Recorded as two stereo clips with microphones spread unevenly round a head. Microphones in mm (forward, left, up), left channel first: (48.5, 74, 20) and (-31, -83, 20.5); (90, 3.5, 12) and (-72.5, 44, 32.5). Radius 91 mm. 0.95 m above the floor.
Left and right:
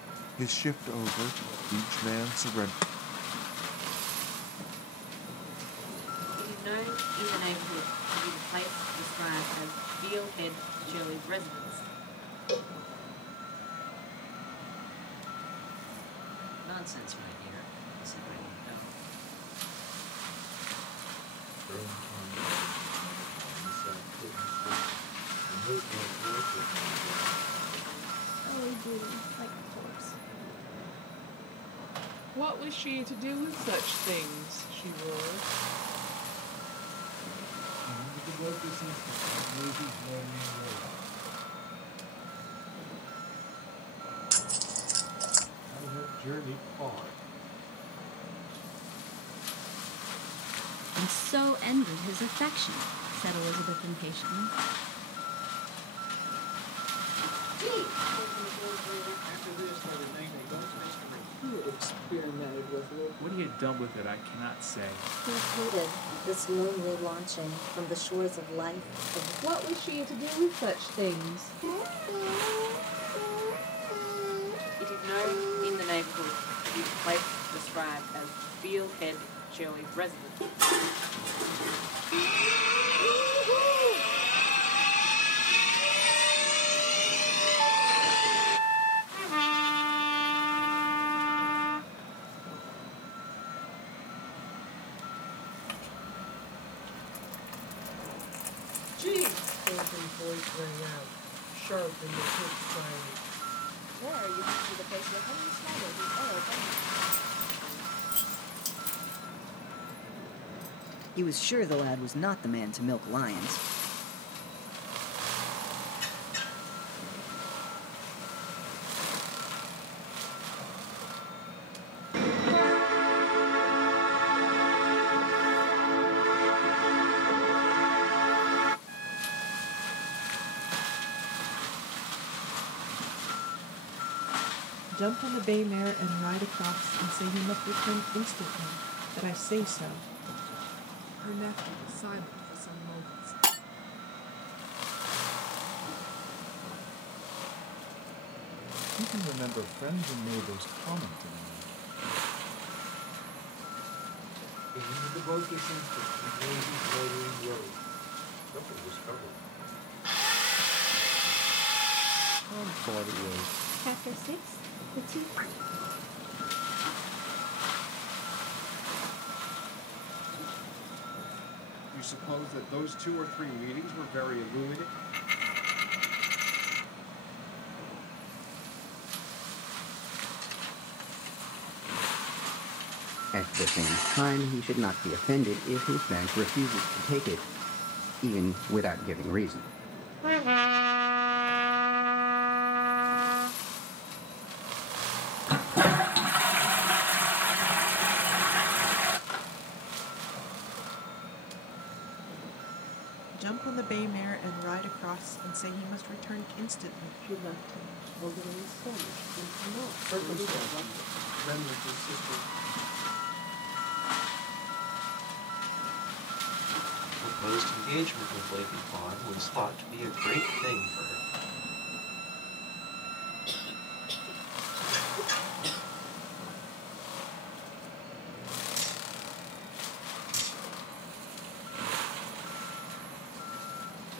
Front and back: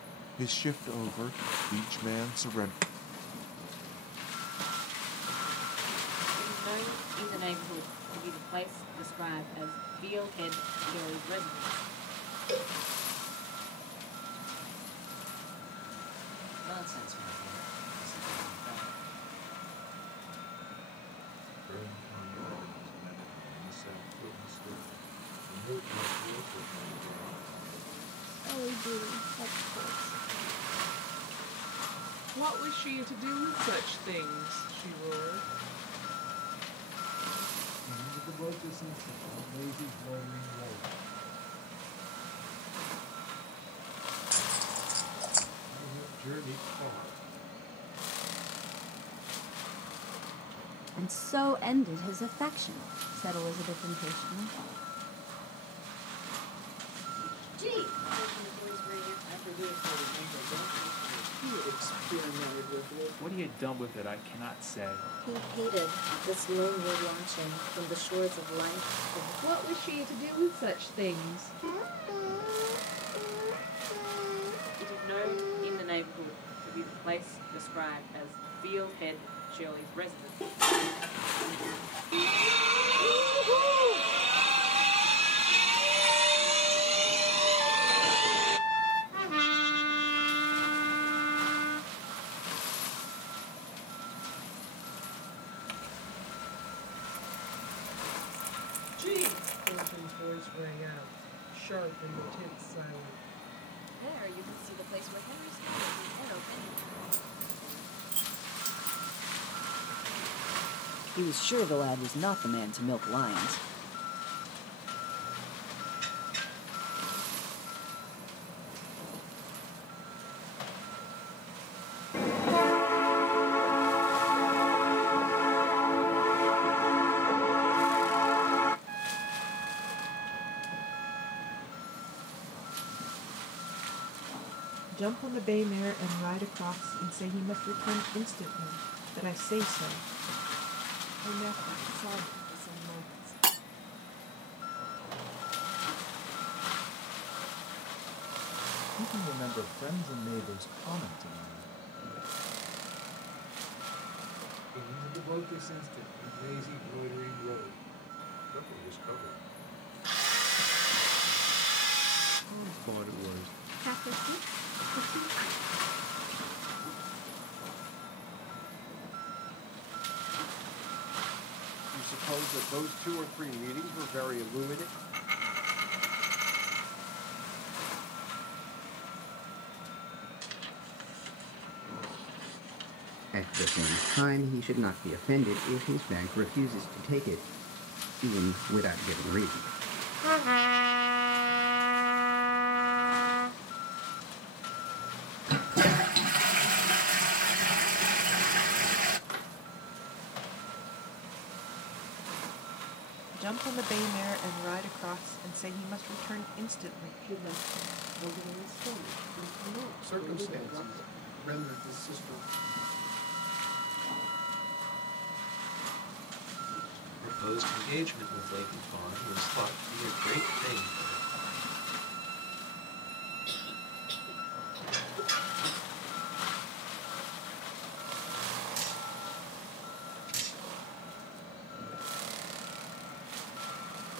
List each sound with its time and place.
0.4 s a man speaking: 5° left, 0.5 m
2.8 s chopping: 130° left, 0.7 m
6.4 s a woman speaking: 135° right, 2 m
12.5 s a cowbell: 130° left, 2.5 m
16.6 s a man speaking: 130° right, 2 m
21.7 s a man speaking: 145° left, 5 m
28.3 s a woman speaking: 55° left, 1.1 m
32.4 s a woman speaking: 165° right, 1.5 m
37.9 s a man speaking: 85° right, 2.0 m
44.3 s tearing paper: 115° right, 1.4 m
45.7 s a man speaking: 170° left, 7.5 m
51.0 s a woman speaking: 120° right, 0.7 m
57.6 s a woman speaking: 135° left, 3 m
59.2 s a man speaking: 145° right, 2 m
61.4 s a woman speaking: 125° left, 2 m
63.2 s a man speaking: 100° right, 1.4 m
65.3 s a woman speaking: 170° left, 2.5 m
69.4 s a woman speaking: straight behind, 0.8 m
71.6 s a squeak: 175° left, 4 m
74.8 s a woman speaking: 155° left, 3 m
80.4 s dishes clattering: 100° right, 1.6 m
82.1 s a splash: 110° left, 0.8 m
87.6 s a trumpet: 165° left, 7 m
89.1 s a trumpet: 150° left, 5 m
95.7 s crumpling: 140° left, 2 m
99.0 s a woman speaking: 150° left, 4.5 m
104.0 s a woman speaking: 165° left, 1.5 m
106.8 s keys jangling: 155° left, 5 m
111.2 s a man speaking: 35° left, 0.7 m
115.9 s a squeak: 140° left, 3 m
122.1 s a bell: 95° right, 0.6 m
128.9 s a trumpet: 150° right, 0.9 m
134.9 s a woman speaking: 150° right, 1.2 m
141.2 s a woman speaking: 130° right, 1.3 m
143.4 s breaking glass: 175° left, 3 m
149.0 s a man speaking: 70° right, 1.2 m
154.7 s a man speaking: 155° left, 3.5 m
158.5 s a man speaking: 160° left, 4.5 m
160.0 s a drill: 160° left, 3 m
162.5 s a man speaking: 165° left, 0.7 m
163.8 s a woman speaking: 175° right, 1.1 m
165.4 s dripping: 175° left, 4 m
171.9 s a man speaking: 85° left, 1.3 m
174.9 s a dropped coin: 100° left, 1.6 m
180.4 s tearing paper: 170° left, 3.5 m
183.3 s a man speaking: 155° left, 0.7 m
190.2 s a trumpet: 170° right, 1.4 m
195.5 s a toilet flushing: 170° left, 0.7 m
199.3 s a clap: 140° left, 3.5 m
203.3 s a woman speaking: 80° left, 1.2 m
207.2 s a woman speaking: 145° left, 2.5 m
210.0 s a man speaking: 170° left, 5.5 m
212.5 s a trumpet: 175° left, 6 m
217.1 s a man speaking: 160° left, 5.5 m
220.2 s a violin: 160° right, 1.8 m
223.5 s a cough: 155° left, 4.5 m
224.8 s a squeak: 145° left, 3.5 m
228.7 s dripping: 170° left, 7 m